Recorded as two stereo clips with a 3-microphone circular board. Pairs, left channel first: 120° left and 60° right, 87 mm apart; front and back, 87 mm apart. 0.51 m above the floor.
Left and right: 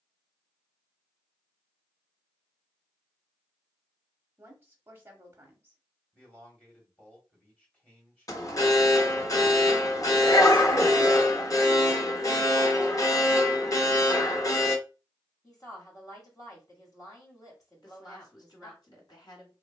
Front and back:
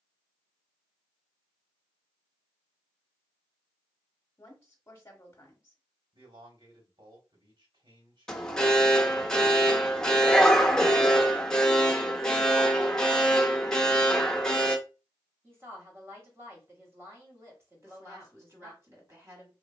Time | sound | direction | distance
4.4 | a woman speaking | 20° right | 0.8 m
6.1 | a man speaking | 170° right | 2 m
8.3 | an alarm | 80° left | 0.6 m
15.4 | a woman speaking | 135° left | 1.5 m
17.8 | a woman speaking | 135° left | 1.6 m